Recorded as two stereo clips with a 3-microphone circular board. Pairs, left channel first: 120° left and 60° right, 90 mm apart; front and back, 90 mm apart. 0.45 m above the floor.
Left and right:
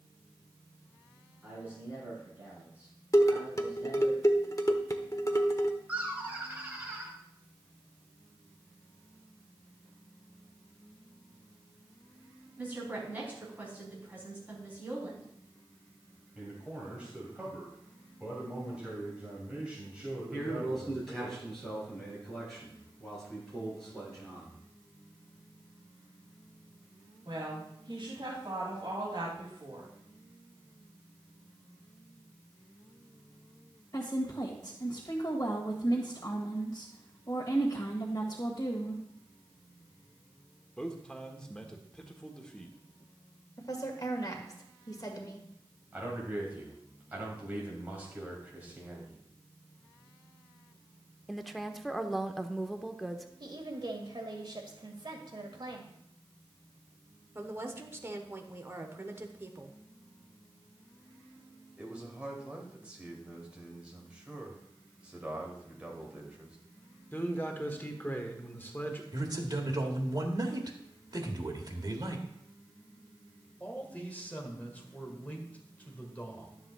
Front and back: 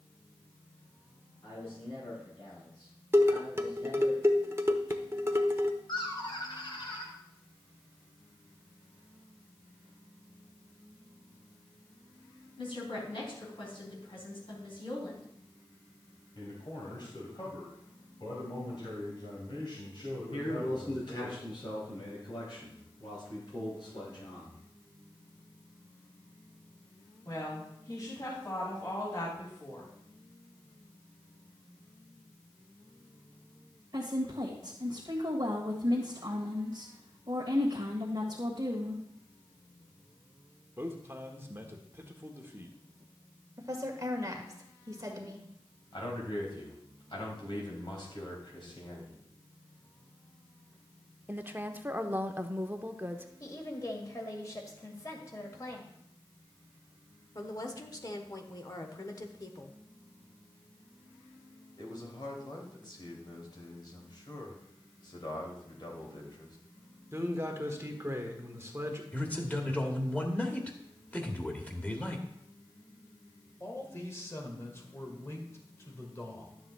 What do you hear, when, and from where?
1.4 s a man speaking: 15° left, 5.5 m
3.1 s dishes clattering: 140° left, 0.9 m
5.9 s laughter: 10° left, 2.5 m
12.6 s a woman speaking: 10° left, 4 m
16.4 s a man speaking: 20° left, 3 m
20.3 s a man speaking: 35° left, 6.5 m
27.2 s a woman speaking: 40° right, 3 m
33.9 s a woman speaking: 150° left, 1.5 m
40.8 s a man speaking: 170° right, 1.1 m
43.6 s a woman speaking: 145° left, 1.8 m
45.9 s a man speaking: 10° left, 3 m
51.3 s a woman speaking: 150° right, 0.7 m
53.4 s a woman speaking: 45° right, 1.9 m
57.4 s a woman speaking: 10° right, 1.1 m
61.8 s a man speaking: 15° left, 2.5 m
67.1 s a man speaking: 160° left, 1.3 m
69.1 s a man speaking: 70° right, 1.6 m
73.6 s a man speaking: 55° left, 1.7 m